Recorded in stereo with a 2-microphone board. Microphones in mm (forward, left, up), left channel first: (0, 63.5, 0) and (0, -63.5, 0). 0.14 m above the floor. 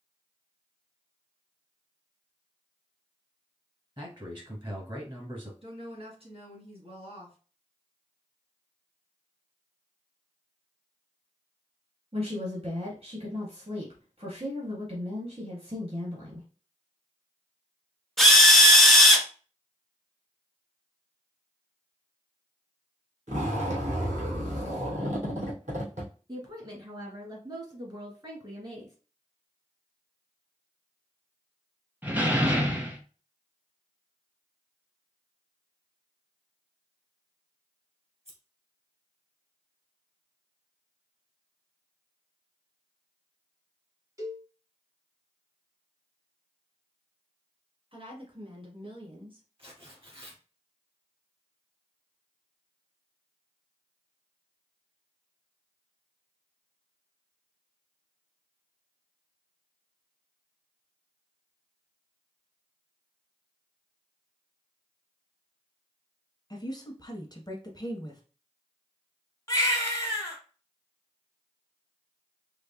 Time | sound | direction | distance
4.0 | a man speaking | 40° right (ahead or behind) | 2 m
5.6 | a woman speaking | 50° right (ahead or behind) | 2 m
12.1 | a woman speaking | 50° right (ahead or behind) | 1.8 m
18.2 | a drill | 5° left (ahead or behind) | 0.9 m
23.3 | a zipper | 65° right (ahead or behind) | 2.5 m
26.3 | a woman speaking | 35° right (ahead or behind) | 2.5 m
32.0 | a door slam | 10° right (ahead or behind) | 1.0 m
38.2 | scissors | 55° right (ahead or behind) | 2.5 m
44.2 | a cowbell | 25° right (ahead or behind) | 1.6 m
47.9 | a woman speaking | 45° right (ahead or behind) | 1.6 m
49.6 | tearing paper | 45° right (ahead or behind) | 2.5 m
66.5 | a woman speaking | 30° left (ahead or behind) | 1.2 m
69.5 | a baby crying | 25° left (ahead or behind) | 1.5 m